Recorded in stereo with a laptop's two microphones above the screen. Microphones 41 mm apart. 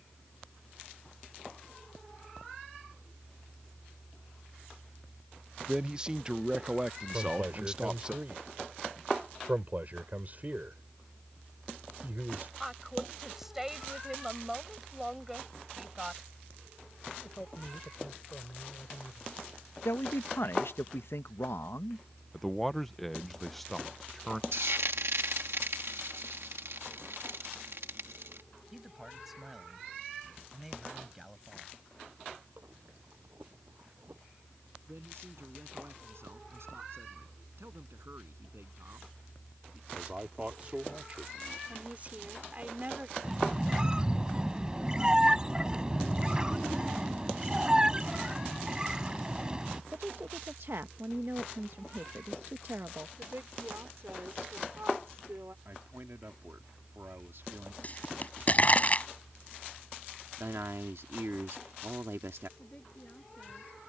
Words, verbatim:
Then he seemed to recollect himself and stopped saying. From pleasure comes fear. You... I couldn't have stayed with him a moment longer, he thought. Shall we be punished if we think wrong? At the water's edge, they stopped, turned... He departed smiling, and they heard him gallop off. Then he seemed to recollect himself and stopped suddenly. Tell them to hurry, he begged Tom. Because I thought so much of you. When he's here, I never... But if it is a tap when you know it comes from hatred, it's too terrible. The big piazza is perhaps still... I pointed upward, for I was feeling... Thine eyes, ears, all thy best... The big piazza is...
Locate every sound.
5.7 s a man speaking: 20° right (ahead or behind)
7.1 s a man speaking: 40° right (ahead or behind)
12.6 s a woman speaking: 10° right (ahead or behind)
17.2 s a man speaking: 25° left (ahead or behind)
19.9 s a man speaking: 70° left (ahead or behind)
22.3 s a man speaking: 5° left (ahead or behind)
24.5 s frying: 75° right (ahead or behind)
28.7 s a man speaking: 5° right (ahead or behind)
32.6 s breathing: 70° right (ahead or behind)
34.9 s a man speaking: 75° right (ahead or behind)
39.7 s a man speaking: 30° right (ahead or behind)
41.7 s a woman speaking: 35° right (ahead or behind)
43.2 s a squeak: 20° right (ahead or behind)
49.9 s a woman speaking: 60° right (ahead or behind)
53.2 s a woman speaking: 80° right
55.6 s a man speaking: 65° right (ahead or behind)
57.8 s a pop: 35° left (ahead or behind)
60.4 s a man speaking: 90° right
62.6 s a woman speaking: 35° left (ahead or behind)